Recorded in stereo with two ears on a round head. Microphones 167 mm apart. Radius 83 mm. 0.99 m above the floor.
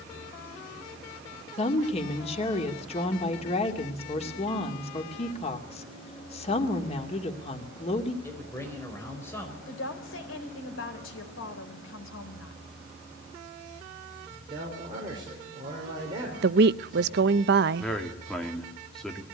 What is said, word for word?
Some came in chariots drawn by dragons or swans or peacocks. Some were mounted upon floating. They would bring it around some. So don't say anything about it to your father when he comes home tonight. Now, honestly, where am I now? The week was going by. Very plain, City.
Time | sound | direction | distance
1.6 | a woman speaking | 35° left (ahead or behind) | 2 m
8.2 | a man speaking | 15° left (ahead or behind) | 4.5 m
9.7 | a woman speaking | 75° left (ahead or behind) | 3.5 m
14.5 | a man speaking | 25° right (ahead or behind) | 4.5 m
16.4 | a woman speaking | 60° right (ahead or behind) | 0.6 m
17.8 | a man speaking | 5° left (ahead or behind) | 2.5 m